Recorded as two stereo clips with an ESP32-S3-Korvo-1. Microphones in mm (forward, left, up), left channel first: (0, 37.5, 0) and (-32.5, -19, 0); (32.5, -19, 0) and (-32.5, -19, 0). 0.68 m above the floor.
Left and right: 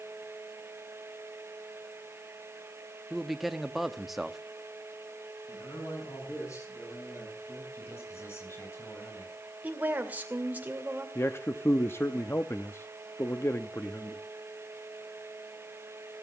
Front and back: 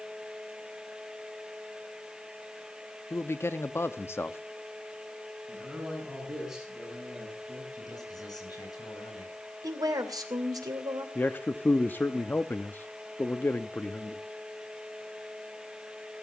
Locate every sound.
3.1 s a man speaking: 35° right, 0.8 m
5.5 s a man speaking: 95° left, 5.5 m
7.7 s a man speaking: 15° left, 6.5 m
9.6 s a woman speaking: 175° left, 2.5 m
11.2 s a man speaking: 45° left, 0.6 m